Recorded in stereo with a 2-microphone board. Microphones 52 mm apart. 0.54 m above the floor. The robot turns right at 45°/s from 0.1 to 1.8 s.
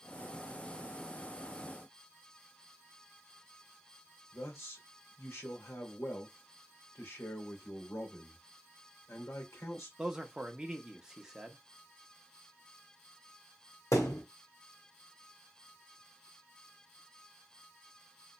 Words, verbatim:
Thus you shall have wealth to share with your robin, and I counsel... Those are for immediate use, he said.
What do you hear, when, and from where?
4.3 s a man speaking: 60° left (ahead or behind), 2 m
10.0 s a man speaking: 10° right (ahead or behind), 0.6 m
13.9 s a thud: 80° left, 1.4 m